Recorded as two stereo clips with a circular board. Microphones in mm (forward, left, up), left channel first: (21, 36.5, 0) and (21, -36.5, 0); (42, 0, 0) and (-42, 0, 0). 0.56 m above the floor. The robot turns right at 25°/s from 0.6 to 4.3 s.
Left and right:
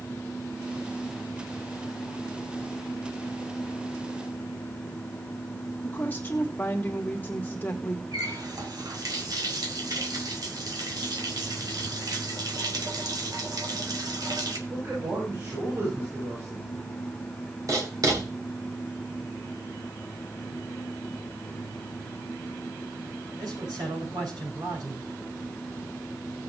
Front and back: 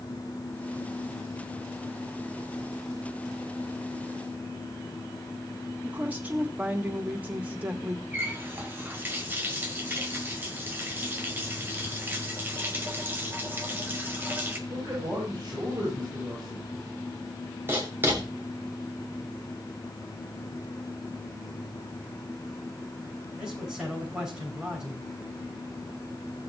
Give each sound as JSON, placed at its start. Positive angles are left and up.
{"t": 5.8, "sound": "a woman speaking", "azimuth_deg": 130, "distance_m": 1.2}
{"t": 8.1, "sound": "a running tap", "azimuth_deg": -115, "distance_m": 1.5}
{"t": 14.7, "sound": "a man speaking", "azimuth_deg": -135, "distance_m": 9.0}
{"t": 17.7, "sound": "writing", "azimuth_deg": -120, "distance_m": 3.5}
{"t": 23.4, "sound": "a man speaking", "azimuth_deg": -100, "distance_m": 7.0}